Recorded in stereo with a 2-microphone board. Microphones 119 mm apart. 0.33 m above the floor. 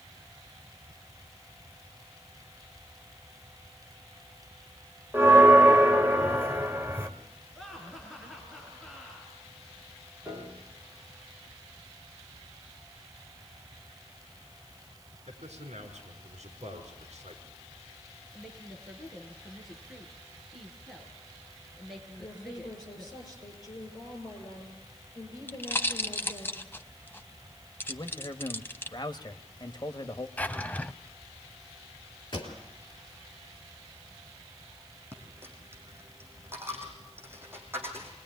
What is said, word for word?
At this announcement, there was a buzz of excitement. Making the forbidden permitted free, Eve fell. And making the forbidden was such that during all my life, and even after my death. He went to her room, roused her, and told her the whole...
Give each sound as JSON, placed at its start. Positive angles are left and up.
{"t": 5.1, "sound": "a bell", "side_deg": -20, "distance_m": 1.6}
{"t": 7.5, "sound": "laughter", "side_deg": 0, "distance_m": 4.0}
{"t": 10.2, "sound": "a piano", "side_deg": -10, "distance_m": 9.5}
{"t": 15.3, "sound": "a man speaking", "side_deg": -70, "distance_m": 4.5}
{"t": 18.3, "sound": "a woman speaking", "side_deg": 0, "distance_m": 5.0}
{"t": 22.2, "sound": "a woman speaking", "side_deg": 35, "distance_m": 7.0}
{"t": 25.5, "sound": "a pop", "side_deg": 20, "distance_m": 0.9}
{"t": 27.9, "sound": "a man speaking", "side_deg": 40, "distance_m": 1.3}
{"t": 30.4, "sound": "a drawer", "side_deg": 15, "distance_m": 0.8}
{"t": 32.3, "sound": "a pop", "side_deg": 40, "distance_m": 4.0}
{"t": 35.1, "sound": "a dropped coin", "side_deg": -20, "distance_m": 4.5}